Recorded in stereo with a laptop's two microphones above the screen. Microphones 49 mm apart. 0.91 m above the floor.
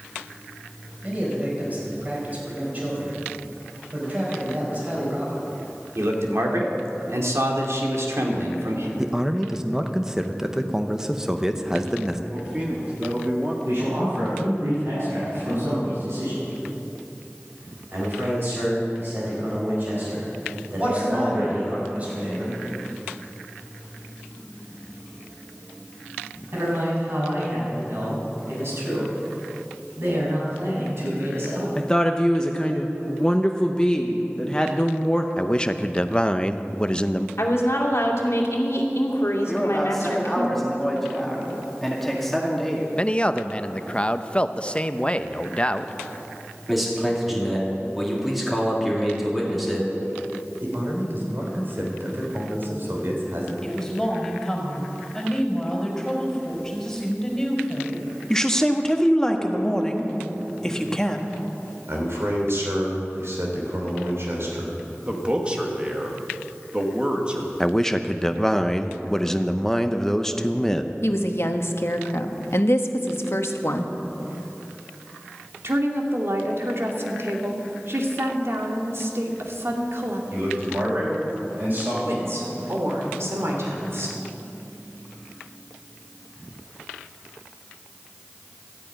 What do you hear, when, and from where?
1.0 s a man speaking: 35° right (ahead or behind), 4 m
6.0 s a man speaking: 75° right (ahead or behind), 2 m
9.0 s a man speaking: 10° right (ahead or behind), 0.7 m
12.3 s a man speaking: 35° right (ahead or behind), 1.7 m
13.6 s a man speaking: 65° right (ahead or behind), 6.5 m
17.9 s a man speaking: 50° right (ahead or behind), 4 m
20.8 s a man speaking: 30° right (ahead or behind), 5 m
26.5 s a man speaking: 60° right (ahead or behind), 5.5 m
31.8 s a woman speaking: 15° left (ahead or behind), 0.8 m
35.4 s a man speaking: 20° left (ahead or behind), 0.6 m
37.4 s a woman speaking: 70° left (ahead or behind), 2 m
39.5 s a man speaking: 5° left (ahead or behind), 2 m
42.9 s a man speaking: 25° left (ahead or behind), 0.6 m
46.7 s a man speaking: centre (ahead or behind), 2.5 m
50.6 s a man speaking: 50° right (ahead or behind), 4 m
53.6 s a woman speaking: 10° left (ahead or behind), 4.5 m
58.3 s a woman speaking: 10° left (ahead or behind), 1.5 m
61.9 s a man speaking: 65° right (ahead or behind), 3.5 m
65.1 s a man speaking: 25° right (ahead or behind), 1.5 m
67.6 s a man speaking: 10° left (ahead or behind), 0.6 m
71.0 s a woman speaking: 65° left (ahead or behind), 1.1 m
75.6 s a woman speaking: 65° right (ahead or behind), 2 m
80.3 s a man speaking: 45° right (ahead or behind), 5.5 m
82.0 s a woman speaking: 65° right (ahead or behind), 3 m